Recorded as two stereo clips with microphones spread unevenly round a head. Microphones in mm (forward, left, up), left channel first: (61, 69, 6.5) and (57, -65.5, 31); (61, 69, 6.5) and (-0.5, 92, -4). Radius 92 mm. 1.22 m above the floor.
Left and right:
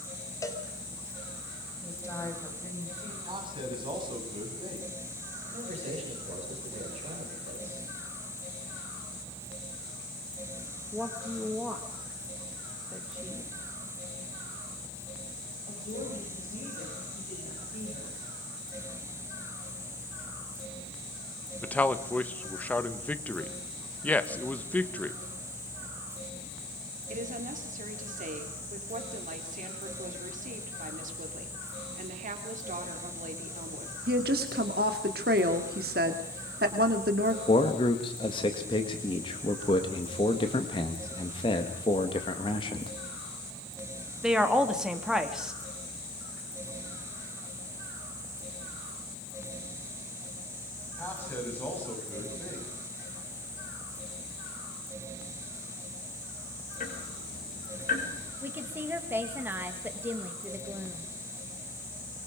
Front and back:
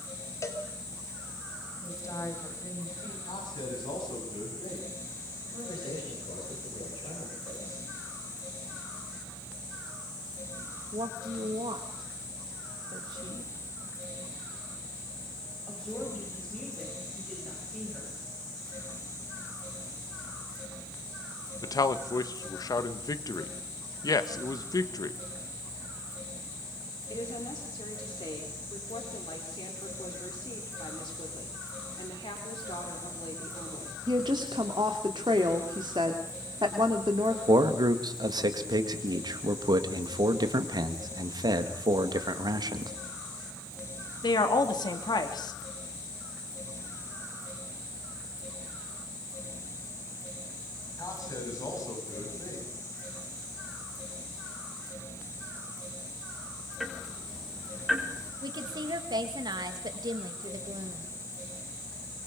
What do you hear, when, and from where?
0.4 s a cowbell: 20° left, 2.5 m
1.8 s a woman speaking: 20° left, 6 m
3.2 s a man speaking: 35° right, 7.5 m
5.4 s a man speaking: 50° right, 6.5 m
10.9 s a woman speaking: straight behind, 1.5 m
15.7 s a woman speaking: 60° left, 8 m
21.6 s a man speaking: 10° left, 1.6 m
27.1 s a woman speaking: 60° right, 4 m
34.1 s a woman speaking: 135° right, 2 m
37.5 s a man speaking: 150° left, 1.8 m
44.2 s a woman speaking: 5° right, 3 m
51.0 s a man speaking: 10° left, 9 m
56.8 s ticking: 70° left, 4 m
58.4 s a woman speaking: 175° right, 1.9 m